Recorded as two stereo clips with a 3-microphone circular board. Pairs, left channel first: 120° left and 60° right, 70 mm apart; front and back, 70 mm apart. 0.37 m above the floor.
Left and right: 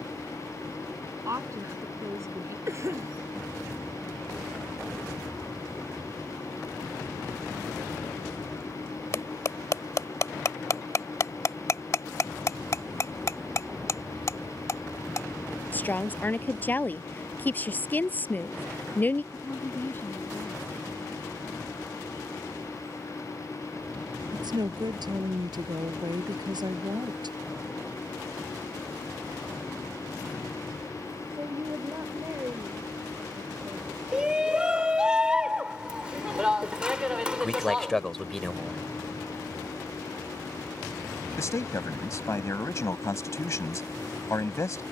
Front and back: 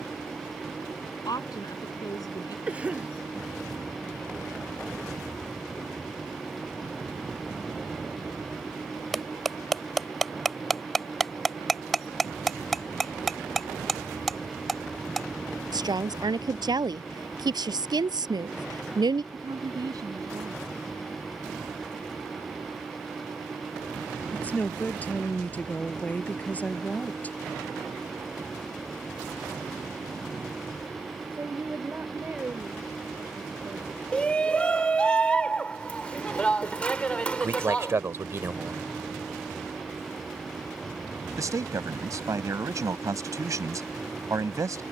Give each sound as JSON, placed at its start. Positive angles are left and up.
{"t": 1.2, "sound": "a woman speaking", "azimuth_deg": -20}
{"t": 2.7, "sound": "a cough", "azimuth_deg": -110}
{"t": 9.1, "sound": "cutlery clinking", "azimuth_deg": 90}
{"t": 15.7, "sound": "a woman speaking", "azimuth_deg": -175}
{"t": 19.3, "sound": "a woman speaking", "azimuth_deg": 170}
{"t": 24.3, "sound": "a woman speaking", "azimuth_deg": -70}
{"t": 31.3, "sound": "a woman speaking", "azimuth_deg": -110}
{"t": 34.1, "sound": "a shout", "azimuth_deg": -20}
{"t": 37.4, "sound": "a man speaking", "azimuth_deg": -160}
{"t": 41.4, "sound": "a man speaking", "azimuth_deg": 155}